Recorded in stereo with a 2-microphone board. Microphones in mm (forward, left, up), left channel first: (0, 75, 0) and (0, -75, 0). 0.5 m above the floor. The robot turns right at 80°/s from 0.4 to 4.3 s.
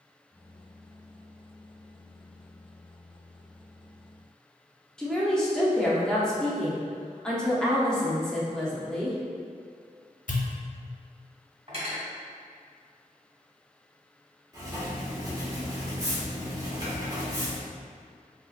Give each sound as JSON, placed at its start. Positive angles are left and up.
{"t": 5.0, "sound": "a woman speaking", "side_deg": 5, "distance_m": 0.6}
{"t": 10.3, "sound": "a pop", "side_deg": 65, "distance_m": 0.6}
{"t": 11.7, "sound": "cutlery clinking", "side_deg": -45, "distance_m": 1.8}
{"t": 14.5, "sound": "writing", "side_deg": -25, "distance_m": 1.1}